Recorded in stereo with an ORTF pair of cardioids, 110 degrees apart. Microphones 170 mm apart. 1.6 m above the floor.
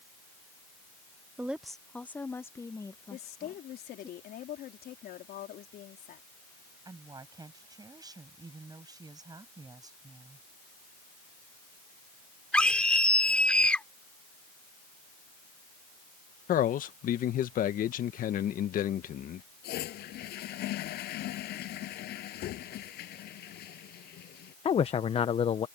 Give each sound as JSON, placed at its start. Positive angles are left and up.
{"t": 1.4, "sound": "a woman speaking", "azimuth_deg": -10}
{"t": 3.1, "sound": "a woman speaking", "azimuth_deg": 65}
{"t": 6.8, "sound": "a woman speaking", "azimuth_deg": -20}
{"t": 12.5, "sound": "a scream", "azimuth_deg": 5}
{"t": 16.5, "sound": "a man speaking", "azimuth_deg": 55}
{"t": 19.6, "sound": "a toilet flushing", "azimuth_deg": 70}
{"t": 24.6, "sound": "a man speaking", "azimuth_deg": 35}